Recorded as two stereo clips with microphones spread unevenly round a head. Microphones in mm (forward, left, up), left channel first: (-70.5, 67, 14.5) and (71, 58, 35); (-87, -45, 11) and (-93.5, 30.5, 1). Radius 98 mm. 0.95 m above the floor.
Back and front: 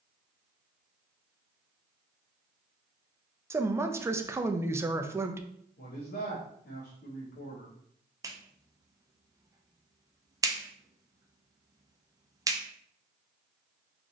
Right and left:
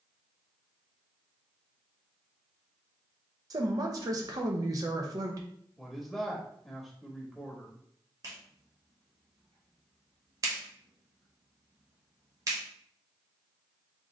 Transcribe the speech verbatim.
Some monstrous calumnies are afloat.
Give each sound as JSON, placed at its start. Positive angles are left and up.
{"t": 3.5, "sound": "a man speaking", "azimuth_deg": 70, "distance_m": 0.5}
{"t": 5.8, "sound": "a man speaking", "azimuth_deg": -175, "distance_m": 1.1}
{"t": 8.2, "sound": "a clap", "azimuth_deg": 65, "distance_m": 0.6}